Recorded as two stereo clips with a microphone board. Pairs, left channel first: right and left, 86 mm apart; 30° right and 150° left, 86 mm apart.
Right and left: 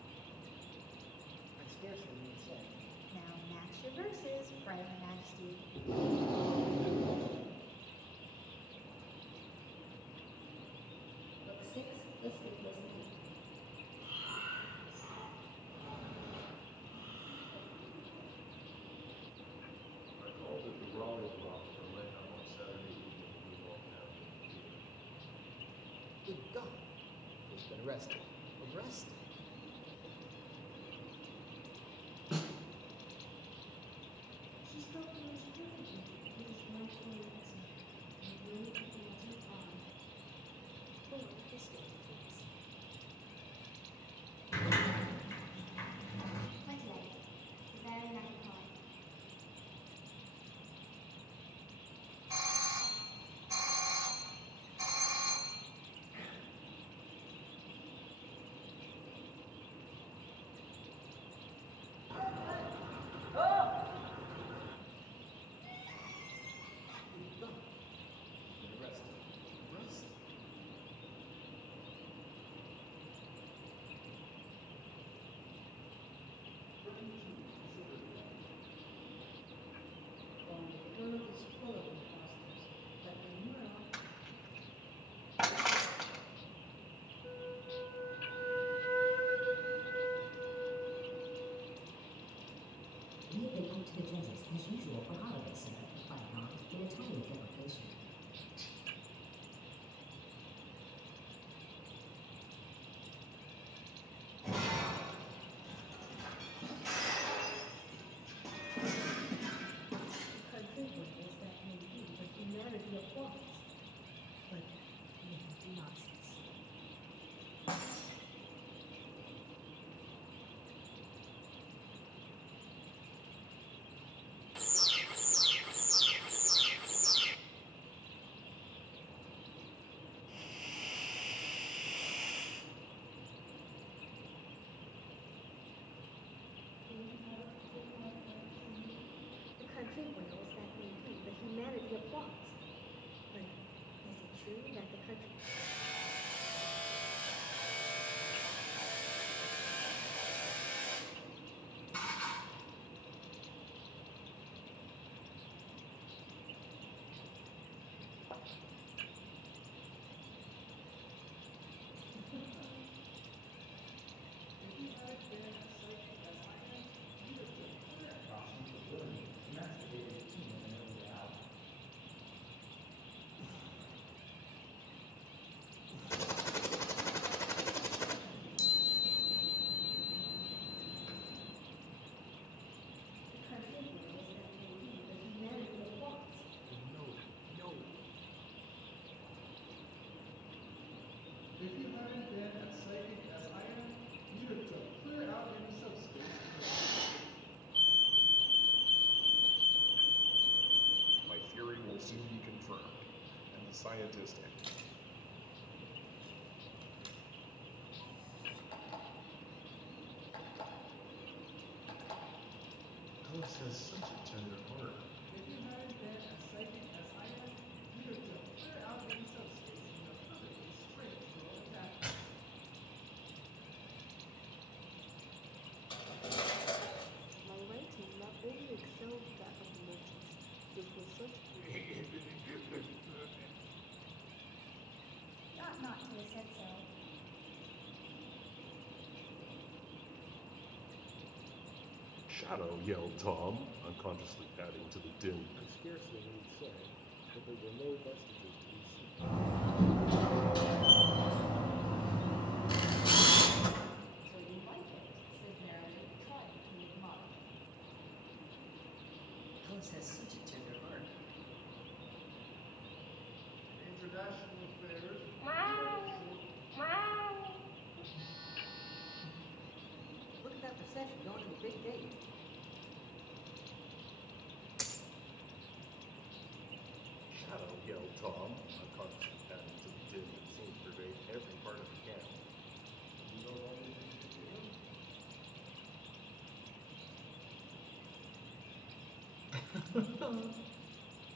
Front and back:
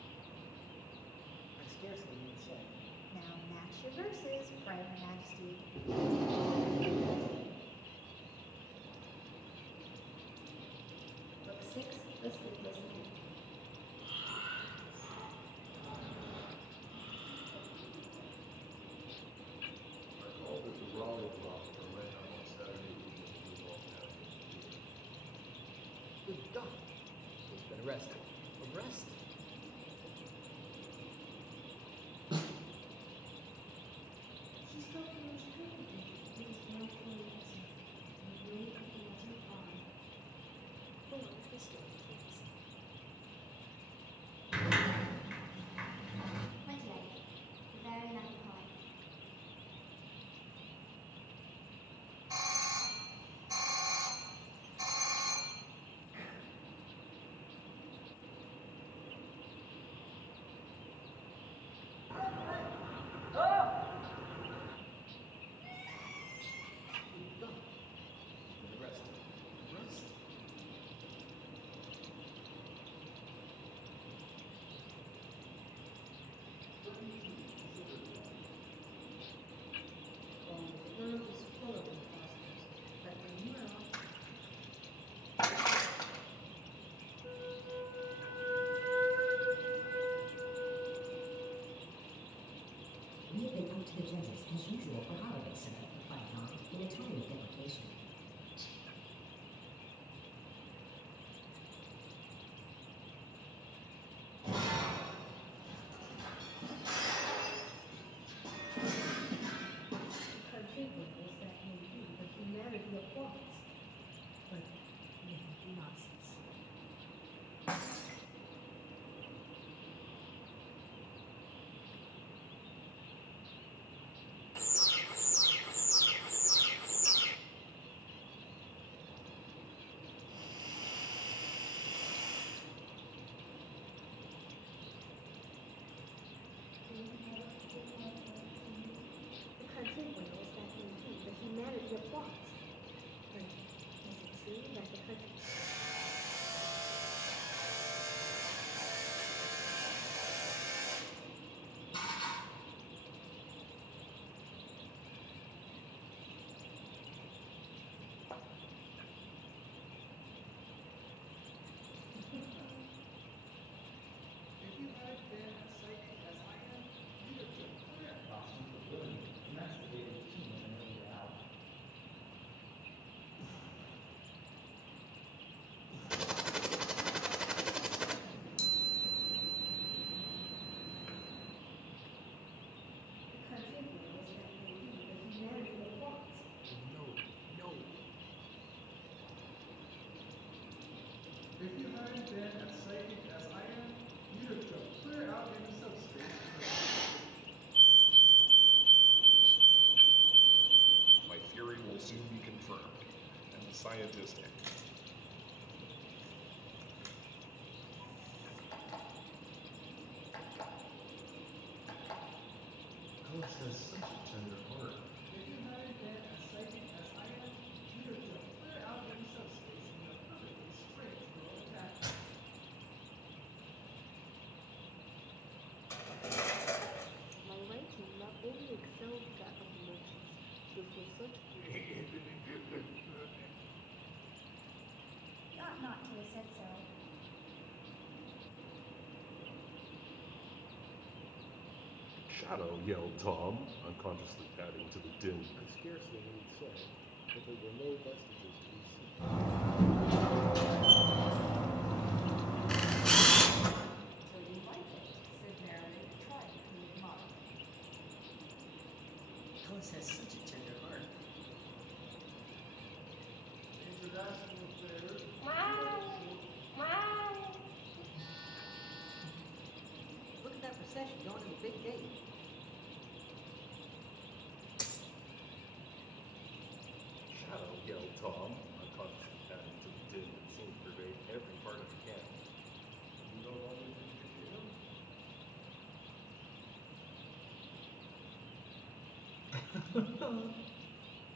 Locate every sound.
1.6 s a man speaking: 30° left, 2.5 m; by 2.8 s 10° left, 3 m
3.1 s a woman speaking: 50° right, 2 m
5.8 s tape being pulled: 120° right, 6.5 m
11.5 s a woman speaking: 85° right, 5 m
14.0 s breathing: 150° left, 4 m
20.2 s a man speaking: 155° right, 4 m
26.3 s a man speaking: 85° left, 1.2 m
32.3 s a snare drum: 175° left, 4 m
34.6 s a woman speaking: 145° right, 5 m
41.1 s a woman speaking: 70° left, 1.0 m
44.5 s a sliding door: 130° right, 1.7 m
46.7 s a woman speaking: 145° right, 3.5 m
52.3 s a doorbell: 130° left, 1.9 m
56.1 s whispering: 150° right, 3 m
62.1 s a shout: 105° left, 1.0 m
65.6 s crying: 125° right, 3 m
67.1 s a man speaking: 50° right, 4 m
76.8 s a man speaking: 175° right, 8.5 m
80.5 s a woman speaking: 115° right, 4.5 m
83.9 s crushing: 5° left, 3 m
87.2 s a flute: 150° right, 2 m
93.3 s a woman speaking: 40° right, 4 m
98.6 s whispering: 175° left, 7.5 m
104.4 s breaking glass: straight behind, 7 m
110.3 s a woman speaking: 65° right, 2 m
115.2 s a woman speaking: 115° left, 1.2 m
117.7 s breaking glass: 100° right, 3 m
124.5 s an alarm: 5° right, 0.5 m
130.3 s a hiss: 175° left, 1.6 m
136.8 s a woman speaking: 170° right, 7 m
139.6 s a woman speaking: 160° left, 1.1 m
145.4 s hammering: 160° right, 2.5 m
151.9 s dishes clattering: 15° right, 2.5 m
158.3 s a thud: 80° right, 1.8 m
161.9 s a giggle: straight behind, 7 m
164.6 s a woman speaking: 120° right, 4.5 m
168.2 s a man speaking: 165° right, 6.5 m
173.4 s an explosion: 10° left, 2 m
176.1 s typing on a keyboard: 135° right, 1.1 m
178.2 s a chime: 105° right, 1.7 m
183.3 s a woman speaking: 150° right, 6.5 m
186.6 s a man speaking: 70° left, 1.3 m
191.6 s a woman speaking: 120° right, 5 m
196.2 s a camera shutter: 110° right, 4.5 m
197.7 s a fire alarm: 65° right, 1.9 m
201.3 s a man speaking: 55° left, 1.4 m
204.6 s dishes clattering: 95° left, 1.8 m
208.7 s an alarm clock: 70° right, 3 m
213.2 s a man speaking: straight behind, 1.6 m
215.3 s a woman speaking: 150° right, 4.5 m
222.0 s tearing paper: 165° left, 1.9 m
225.9 s cutlery clinking: 85° right, 0.9 m
227.4 s a woman speaking: 90° left, 0.9 m
231.5 s laughter: 20° left, 1.2 m
235.5 s a woman speaking: 145° right, 2 m
242.3 s a man speaking: 140° left, 0.7 m
245.6 s a man speaking: 65° right, 0.8 m
249.2 s a door slam: 65° right, 6 m
252.7 s a camera shutter: 110° right, 1.5 m
254.3 s a woman speaking: 70° right, 2.5 m
259.6 s a man speaking: 60° left, 2 m
263.7 s a man speaking: 170° right, 4.5 m
265.4 s a cat meowing: 40° right, 0.8 m
268.1 s a phone buzzing: 50° right, 4.5 m
270.4 s a man speaking: 105° right, 1.0 m
274.8 s a dropped coin: 5° right, 1.2 m
277.3 s a man speaking: 25° left, 1.5 m
283.2 s a man speaking: 110° right, 1.9 m
289.5 s a giggle: 20° left, 1.1 m